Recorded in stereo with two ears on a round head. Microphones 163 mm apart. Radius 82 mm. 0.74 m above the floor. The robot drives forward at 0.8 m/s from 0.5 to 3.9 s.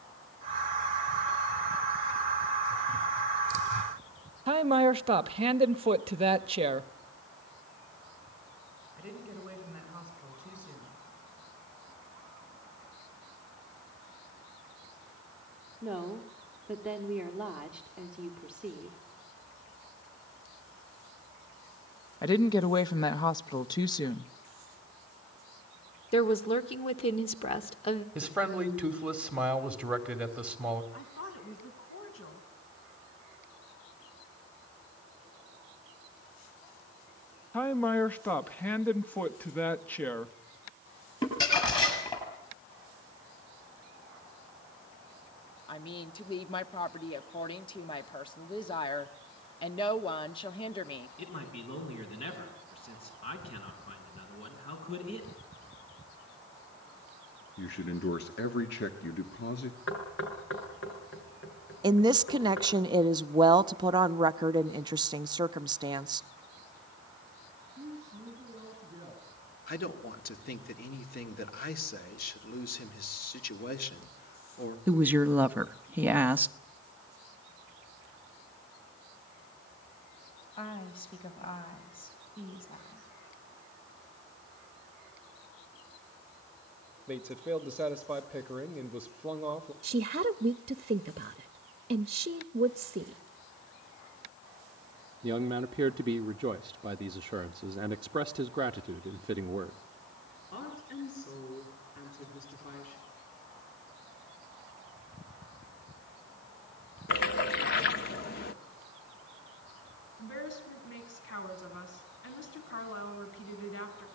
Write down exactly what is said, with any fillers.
Tie Meyer stop hand and foot to that chair. I didn't get away from that hospital too soon. No, but then we are lodged, as you perceive. I didn't get away from that hospital too soon. There was lurking within his breast a... His friendly, toothless smile was directed at the small... I thought it was the cordial. Tie Meyer stop hand and foot to that chair. I mean to leave my property according to my personal desire, and no one shall hinder me. It might be lonelier than ever, for since I cannot find another one, how could it? You should endorse every check you deposit. In this connection, it is well to put on record an interesting circumstance. I don't want to think that anything that I say should lose him his situation, or... Who was your lover? He asked. I speak of eyes. He's laughing. Bates had failed to satisfy Pickering and was flung off. She had a week to think about it, and she would see. The young man appeared to be rejoiced by these assurances and expressed his gratitude in fitting words. Heart and soul, answered Mister Fyshe. Embarrassment makes cowards of us, and Mister Carlyle repeated it after.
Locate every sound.
4.5 s a man speaking: 30° right (ahead or behind), 0.9 m
9.0 s a woman speaking: 10° right (ahead or behind), 9.5 m
15.8 s a woman speaking: 5° right (ahead or behind), 2.5 m
22.2 s a woman speaking: 25° left (ahead or behind), 0.8 m
26.1 s a woman speaking: 35° left (ahead or behind), 1.7 m
28.1 s a man speaking: 5° right (ahead or behind), 3.5 m
30.9 s a woman speaking: 75° left (ahead or behind), 5.5 m
37.5 s a man speaking: 10° left (ahead or behind), 1.2 m
41.2 s crumpling: 25° left (ahead or behind), 7.5 m
45.7 s a woman speaking: 30° left (ahead or behind), 1.4 m
51.2 s a man speaking: 35° left (ahead or behind), 8.5 m
57.6 s a man speaking: 60° left (ahead or behind), 1.7 m
59.9 s knocking: 85° left, 8 m
61.8 s a woman speaking: 25° right (ahead or behind), 0.7 m
67.8 s a woman speaking: 20° right (ahead or behind), 7.5 m
69.7 s a man speaking: 50° left (ahead or behind), 2.5 m
74.9 s a woman speaking: 10° right (ahead or behind), 0.9 m
80.6 s a woman speaking: 30° left (ahead or behind), 5 m
87.1 s a man speaking: 10° right (ahead or behind), 1.1 m
89.8 s a woman speaking: 35° right (ahead or behind), 0.8 m
95.2 s a man speaking: 25° right (ahead or behind), 0.7 m
100.5 s a woman speaking: 40° left (ahead or behind), 9 m
107.1 s a splash: 55° left (ahead or behind), 1.2 m
110.2 s a woman speaking: 75° left (ahead or behind), 7.5 m